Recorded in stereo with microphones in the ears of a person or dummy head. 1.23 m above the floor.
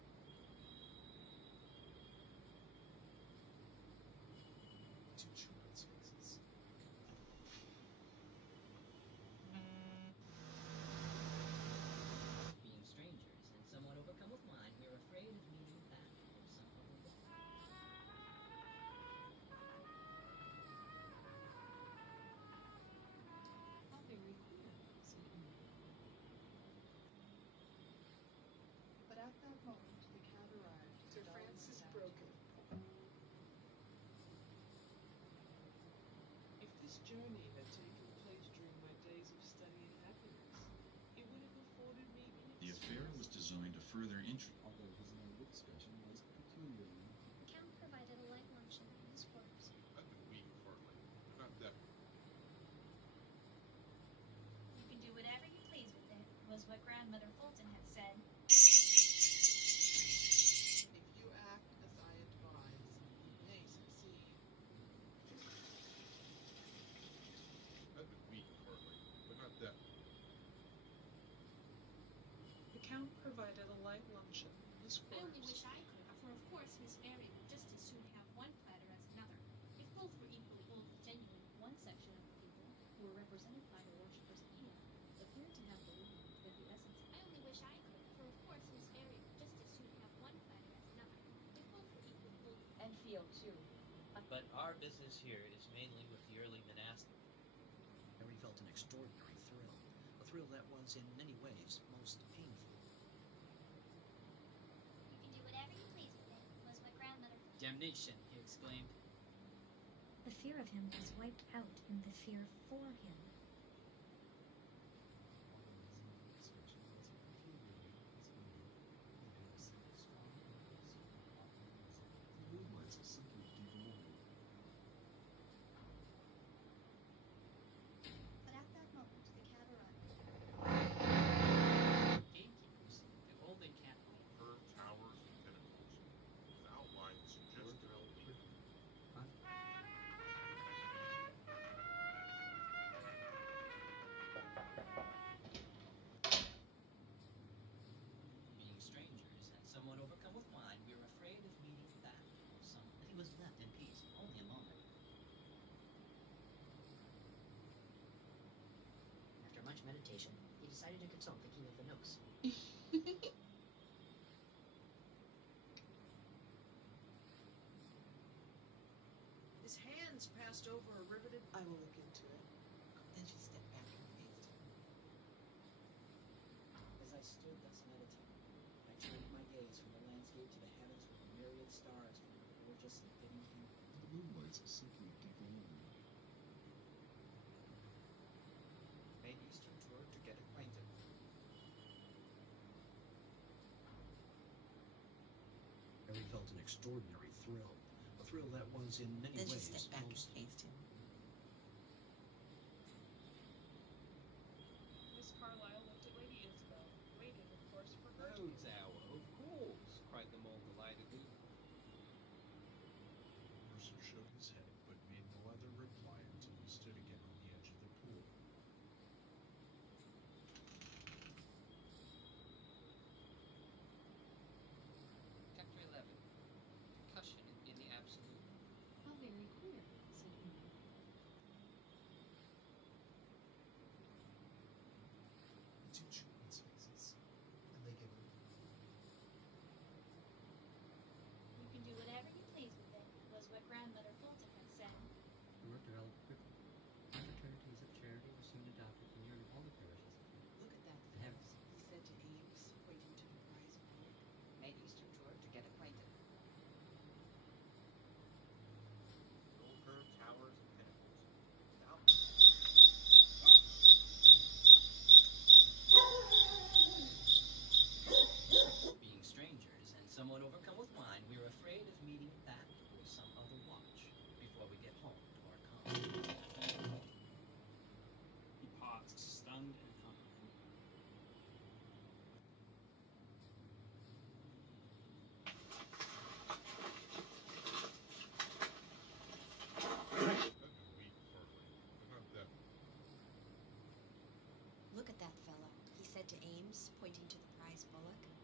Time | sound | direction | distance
5.1 | a man speaking | 20° right (ahead or behind) | 1.0 m
7.0 | a phone buzzing | 55° right (ahead or behind) | 0.7 m
10.2 | a rattle | 60° right (ahead or behind) | 0.6 m
12.6 | a man speaking | 5° left (ahead or behind) | 1.3 m
17.2 | a trumpet | 45° right (ahead or behind) | 1.6 m
23.9 | a woman speaking | 80° right | 1.0 m
29.1 | a woman speaking | 15° right (ahead or behind) | 0.9 m
31.1 | a woman speaking | 70° right (ahead or behind) | 1.4 m
32.7 | a guitar | 45° right (ahead or behind) | 1.4 m
36.6 | a woman speaking | 50° right (ahead or behind) | 0.7 m
42.6 | a man speaking | 45° right (ahead or behind) | 1.3 m
44.6 | a man speaking | 25° right (ahead or behind) | 0.7 m
47.4 | a woman speaking | 40° right (ahead or behind) | 0.8 m
50.0 | a man speaking | 80° right | 0.8 m
54.7 | a woman speaking | 65° right (ahead or behind) | 1.4 m
58.5 | a drill | 65° right (ahead or behind) | 0.9 m
60.9 | a woman speaking | 55° right (ahead or behind) | 1.0 m
65.2 | a toilet flushing | 25° left (ahead or behind) | 0.9 m
68.0 | a man speaking | 60° right (ahead or behind) | 0.8 m
72.7 | a woman speaking | 40° right (ahead or behind) | 0.9 m
75.1 | a woman speaking | 65° right (ahead or behind) | 1.1 m
81.5 | a woman speaking | 25° right (ahead or behind) | 0.8 m
87.1 | a woman speaking | 10° left (ahead or behind) | 0.8 m
92.8 | a woman speaking | 5° left (ahead or behind) | 0.9 m
94.3 | a man speaking | 30° left (ahead or behind) | 0.6 m
98.2 | a man speaking | 50° right (ahead or behind) | 0.5 m
105.1 | a woman speaking | 75° right (ahead or behind) | 1.1 m
107.6 | a man speaking | 70° right (ahead or behind) | 0.8 m
110.2 | a woman speaking | 45° right (ahead or behind) | 0.7 m
115.5 | a man speaking | 65° right (ahead or behind) | 1.4 m
122.3 | a man speaking | 60° right (ahead or behind) | 0.8 m
128.5 | a woman speaking | 65° right (ahead or behind) | 1.1 m
130.0 | a drill | 45° right (ahead or behind) | 1.2 m
132.3 | a man speaking | 65° right (ahead or behind) | 1.3 m
134.0 | a man speaking | 70° right (ahead or behind) | 1.1 m
137.6 | a man speaking | 10° left (ahead or behind) | 1.0 m
139.4 | a trumpet | 70° right (ahead or behind) | 1.5 m
144.3 | knocking | 30° right (ahead or behind) | 0.6 m
148.6 | a man speaking | 70° right (ahead or behind) | 1.2 m
153.0 | a man speaking | 40° right (ahead or behind) | 1.0 m
159.4 | a man speaking | 25° right (ahead or behind) | 1.0 m
162.4 | a giggle | 75° right (ahead or behind) | 0.8 m
165.8 | a finger snap | 20° left (ahead or behind) | 0.5 m
169.6 | a woman speaking | 60° right (ahead or behind) | 1.1 m
171.5 | a woman speaking | 75° right (ahead or behind) | 0.9 m
173.1 | a woman speaking | 85° right | 1.0 m
177.0 | a man speaking | 20° right (ahead or behind) | 0.8 m
183.9 | a man speaking | 45° right (ahead or behind) | 1.3 m
189.2 | a man speaking | 55° right (ahead or behind) | 1.2 m
196.1 | a man speaking | 60° right (ahead or behind) | 1.0 m
199.3 | a woman speaking | 60° right (ahead or behind) | 0.9 m
205.1 | a woman speaking | 40° right (ahead or behind) | 0.8 m
208.2 | a man speaking | 15° right (ahead or behind) | 0.6 m
213.7 | a man speaking | 65° right (ahead or behind) | 1.2 m
220.5 | a squeak | 50° right (ahead or behind) | 0.8 m
225.6 | a man speaking | 35° right (ahead or behind) | 0.7 m
229.1 | a woman speaking | 25° right (ahead or behind) | 0.9 m
235.8 | a man speaking | 75° right (ahead or behind) | 1.4 m
241.6 | a woman speaking | 40° right (ahead or behind) | 0.9 m
245.6 | a man speaking | 75° right (ahead or behind) | 1.4 m
250.5 | a woman speaking | 70° right (ahead or behind) | 1.5 m
254.6 | a man speaking | 20° right (ahead or behind) | 0.8 m
259.6 | a man speaking | 75° right (ahead or behind) | 1.2 m
262.1 | a dog barking | 35° right (ahead or behind) | 1.5 m
269.0 | a man speaking | 70° right (ahead or behind) | 1.2 m
275.9 | dripping | centre (ahead or behind) | 1.1 m
278.6 | a man speaking | 30° left (ahead or behind) | 0.7 m
285.5 | a zipper | 25° right (ahead or behind) | 0.9 m
290.6 | a man speaking | 65° right (ahead or behind) | 1.3 m
294.9 | a woman speaking | 85° right | 0.7 m